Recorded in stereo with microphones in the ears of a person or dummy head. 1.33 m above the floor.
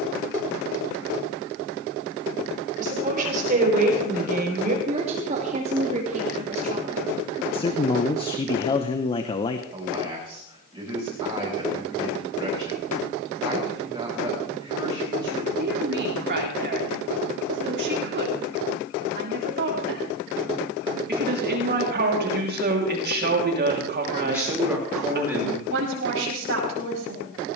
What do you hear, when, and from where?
2.8 s a woman speaking: 45° right (ahead or behind), 3.5 m
4.9 s a woman speaking: 40° right (ahead or behind), 2.5 m
7.5 s a man speaking: 30° left (ahead or behind), 1.0 m
9.7 s a man speaking: 20° right (ahead or behind), 5 m
15.6 s a woman speaking: 55° right (ahead or behind), 3 m
21.1 s a woman speaking: 50° right (ahead or behind), 3 m
24.2 s a man speaking: 10° right (ahead or behind), 5 m
25.7 s a woman speaking: 70° right (ahead or behind), 6.5 m